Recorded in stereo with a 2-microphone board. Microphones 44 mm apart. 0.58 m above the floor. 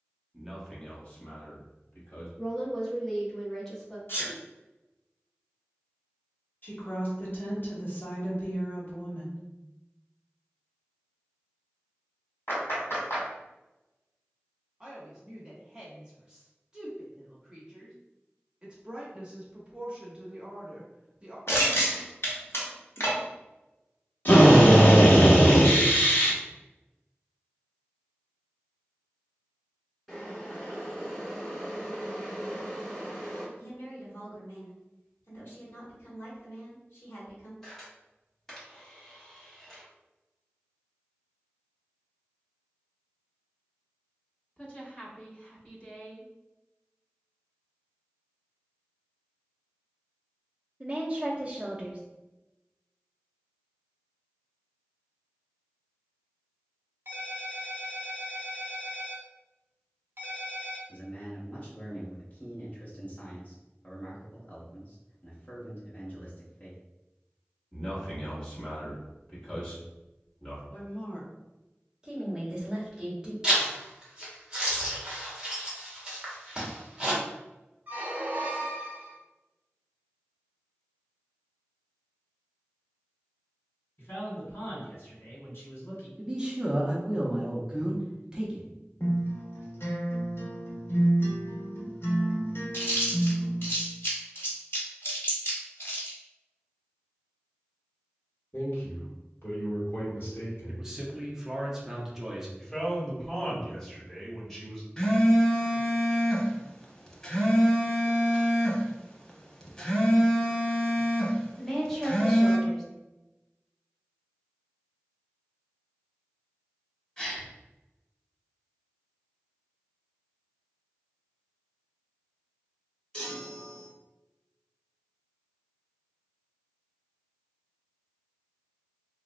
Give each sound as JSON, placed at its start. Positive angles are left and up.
{"t": 0.3, "sound": "a man speaking", "side_deg": -15, "distance_m": 0.7}
{"t": 2.4, "sound": "a woman speaking", "side_deg": 10, "distance_m": 0.7}
{"t": 4.1, "sound": "a sneeze", "side_deg": 60, "distance_m": 1.4}
{"t": 6.6, "sound": "a woman speaking", "side_deg": 45, "distance_m": 1.1}
{"t": 12.5, "sound": "a clap", "side_deg": 60, "distance_m": 1.6}
{"t": 14.8, "sound": "a woman speaking", "side_deg": -20, "distance_m": 1.2}
{"t": 18.6, "sound": "a woman speaking", "side_deg": -25, "distance_m": 0.9}
{"t": 21.5, "sound": "crushing", "side_deg": 70, "distance_m": 1.0}
{"t": 24.2, "sound": "a drill", "side_deg": 50, "distance_m": 1.1}
{"t": 30.1, "sound": "boiling", "side_deg": 5, "distance_m": 1.6}
{"t": 33.6, "sound": "a woman speaking", "side_deg": 65, "distance_m": 1.3}
{"t": 37.6, "sound": "a camera shutter", "side_deg": 10, "distance_m": 1.1}
{"t": 44.6, "sound": "a woman speaking", "side_deg": 25, "distance_m": 1.0}
{"t": 50.8, "sound": "a woman speaking", "side_deg": -30, "distance_m": 0.6}
{"t": 57.0, "sound": "a ringtone", "side_deg": -55, "distance_m": 0.9}
{"t": 60.9, "sound": "a man speaking", "side_deg": 35, "distance_m": 1.0}
{"t": 67.7, "sound": "a man speaking", "side_deg": 25, "distance_m": 1.2}
{"t": 70.7, "sound": "a woman speaking", "side_deg": 30, "distance_m": 0.7}
{"t": 72.0, "sound": "a woman speaking", "side_deg": -15, "distance_m": 1.0}
{"t": 73.4, "sound": "a zipper", "side_deg": -15, "distance_m": 1.1}
{"t": 77.9, "sound": "a squeak", "side_deg": -45, "distance_m": 0.5}
{"t": 84.0, "sound": "a man speaking", "side_deg": 60, "distance_m": 1.7}
{"t": 86.2, "sound": "a man speaking", "side_deg": -20, "distance_m": 0.6}
{"t": 89.0, "sound": "a guitar", "side_deg": 65, "distance_m": 0.8}
{"t": 92.7, "sound": "chewing", "side_deg": 55, "distance_m": 1.7}
{"t": 98.5, "sound": "a man speaking", "side_deg": 55, "distance_m": 1.1}
{"t": 100.7, "sound": "a man speaking", "side_deg": -10, "distance_m": 0.7}
{"t": 102.6, "sound": "a man speaking", "side_deg": 10, "distance_m": 1.3}
{"t": 105.0, "sound": "a phone buzzing", "side_deg": 15, "distance_m": 0.6}
{"t": 111.6, "sound": "a woman speaking", "side_deg": 5, "distance_m": 0.8}
{"t": 117.2, "sound": "a gasp", "side_deg": 20, "distance_m": 0.7}
{"t": 123.1, "sound": "a chime", "side_deg": 20, "distance_m": 1.5}